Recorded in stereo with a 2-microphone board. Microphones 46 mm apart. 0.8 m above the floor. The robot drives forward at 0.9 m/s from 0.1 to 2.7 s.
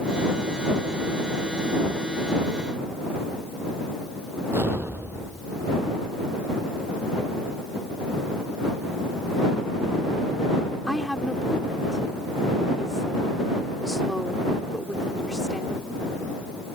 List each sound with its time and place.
4.5 s an explosion: 65° right (ahead or behind)
10.9 s a woman speaking: 5° right (ahead or behind)